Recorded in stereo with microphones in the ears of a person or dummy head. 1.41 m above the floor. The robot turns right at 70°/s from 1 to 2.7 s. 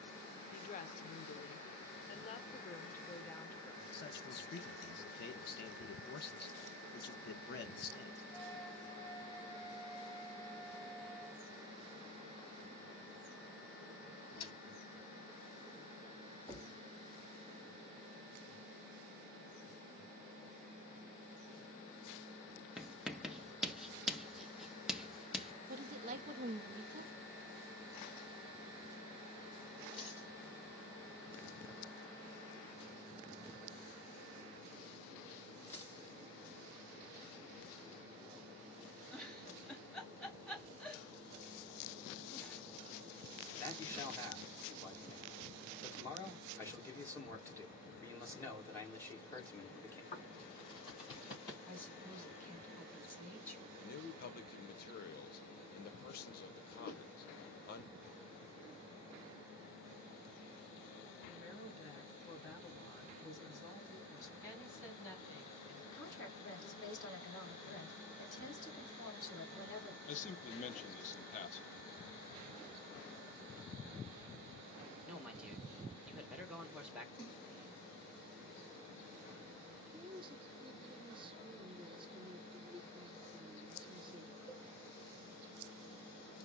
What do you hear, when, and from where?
0.5 s a woman speaking: 50° left, 0.6 m; by 3.8 s 165° left, 0.6 m
3.9 s a man speaking: 60° left (ahead or behind), 1.2 m
8.3 s a flute: 5° left (ahead or behind), 1.5 m
14.3 s a door slam: 30° left (ahead or behind), 3 m
16.5 s a thud: 15° left (ahead or behind), 1.9 m
22.8 s writing: centre (ahead or behind), 0.6 m
25.7 s a woman speaking: 45° right (ahead or behind), 0.5 m
29.9 s a dropped coin: 25° left (ahead or behind), 1.5 m
35.7 s a dropped coin: 10° left (ahead or behind), 1.3 m
39.1 s a giggle: 5° left (ahead or behind), 0.9 m
43.6 s a man speaking: 10° left (ahead or behind), 1.5 m
50.1 s footsteps: 30° left (ahead or behind), 3 m; by 51.6 s 20° left (ahead or behind), 4.5 m
51.7 s a woman speaking: 5° left (ahead or behind), 2 m
53.8 s a man speaking: 50° left (ahead or behind), 0.8 m
56.9 s a whoosh: 40° left (ahead or behind), 1.7 m
61.2 s a woman speaking: 15° left (ahead or behind), 3.5 m
64.4 s a woman speaking: 10° left (ahead or behind), 2.5 m
65.9 s a woman speaking: 15° left (ahead or behind), 3.5 m
70.0 s a man speaking: 40° left (ahead or behind), 0.7 m
75.0 s a man speaking: 5° right (ahead or behind), 1.3 m
77.2 s a splash: 10° left (ahead or behind), 3 m
79.9 s a woman speaking: 20° right (ahead or behind), 0.5 m
84.5 s a cowbell: 30° left (ahead or behind), 3.5 m